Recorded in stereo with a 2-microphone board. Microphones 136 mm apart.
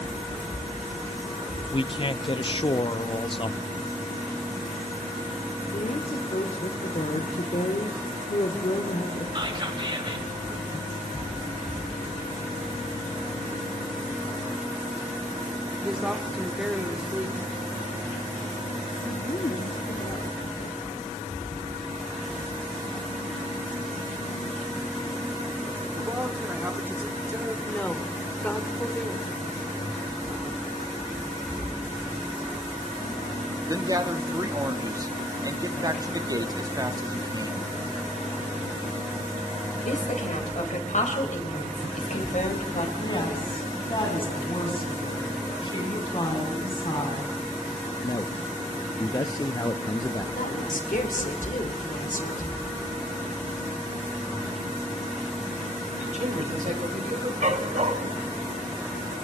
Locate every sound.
1.6 s a man speaking: 40° left (ahead or behind), 0.7 m
5.7 s a woman speaking: 60° left (ahead or behind), 1.9 m
9.3 s whispering: 35° right (ahead or behind), 3 m
15.8 s a woman speaking: 5° right (ahead or behind), 1.9 m
19.0 s a woman speaking: 55° left (ahead or behind), 1.9 m
26.0 s a man speaking: 15° right (ahead or behind), 1.8 m
27.6 s a woman speaking: 10° left (ahead or behind), 2 m
33.7 s a man speaking: 25° right (ahead or behind), 1.3 m
39.8 s a woman speaking: 65° left (ahead or behind), 3.5 m
43.0 s a woman speaking: 40° left (ahead or behind), 6 m
48.0 s a man speaking: 30° left (ahead or behind), 0.6 m
50.4 s a woman speaking: 70° left (ahead or behind), 2.5 m
56.0 s a man speaking: 60° right (ahead or behind), 4 m
57.4 s a dog barking: 55° right (ahead or behind), 1.4 m